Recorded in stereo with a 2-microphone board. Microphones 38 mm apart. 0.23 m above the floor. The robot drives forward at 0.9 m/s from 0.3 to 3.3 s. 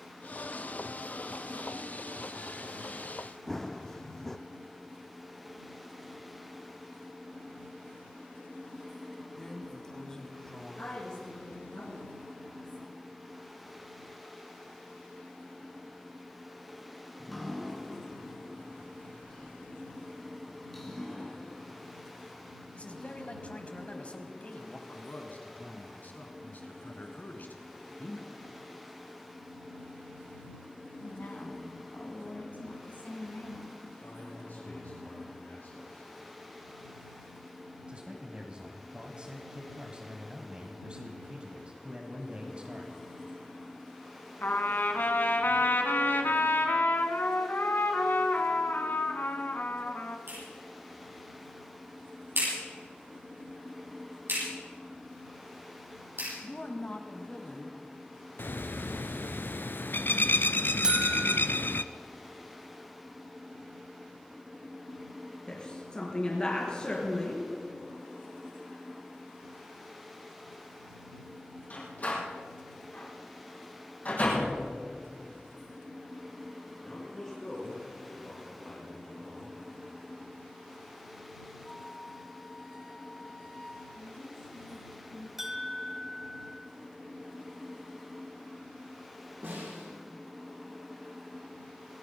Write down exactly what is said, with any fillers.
Trying to remember some game. What it was. Oh, it's not Mister Cutter first. Hmm? Now, although it's not the same name. Despite their design, God sent Kit Carson and another man to pursue the fugitives, who had one day started. Not a villain. There's something in that, certainly.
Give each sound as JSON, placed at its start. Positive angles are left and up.
{"t": 3.5, "sound": "running footsteps", "side_deg": 10, "distance_m": 0.6}
{"t": 9.4, "sound": "a drawer", "side_deg": 15, "distance_m": 0.9}
{"t": 10.8, "sound": "a woman speaking", "side_deg": 45, "distance_m": 4.5}
{"t": 17.2, "sound": "dripping", "side_deg": 5, "distance_m": 3.0}
{"t": 22.7, "sound": "a man speaking", "side_deg": 35, "distance_m": 1.6}
{"t": 24.9, "sound": "a man speaking", "side_deg": 45, "distance_m": 2.0}
{"t": 31.0, "sound": "a woman speaking", "side_deg": 50, "distance_m": 2.5}
{"t": 34.0, "sound": "a man speaking", "side_deg": 75, "distance_m": 5.5}
{"t": 37.9, "sound": "a man speaking", "side_deg": -25, "distance_m": 1.4}
{"t": 44.4, "sound": "a trumpet", "side_deg": 60, "distance_m": 1.5}
{"t": 50.3, "sound": "a clap", "side_deg": -70, "distance_m": 8.0}
{"t": 56.4, "sound": "a woman speaking", "side_deg": 35, "distance_m": 1.2}
{"t": 58.4, "sound": "a bird", "side_deg": 65, "distance_m": 0.5}
{"t": 60.8, "sound": "a buzzer", "side_deg": -20, "distance_m": 1.4}
{"t": 65.5, "sound": "a woman speaking", "side_deg": 20, "distance_m": 4.5}
{"t": 71.7, "sound": "a door slam", "side_deg": 40, "distance_m": 6.0}
{"t": 76.8, "sound": "a man speaking", "side_deg": 20, "distance_m": 4.0}
{"t": 81.6, "sound": "a flute", "side_deg": 0, "distance_m": 1.2}
{"t": 84.0, "sound": "a woman speaking", "side_deg": 75, "distance_m": 7.0}
{"t": 85.4, "sound": "a bell", "side_deg": -5, "distance_m": 0.9}
{"t": 89.4, "sound": "a snare drum", "side_deg": -70, "distance_m": 7.0}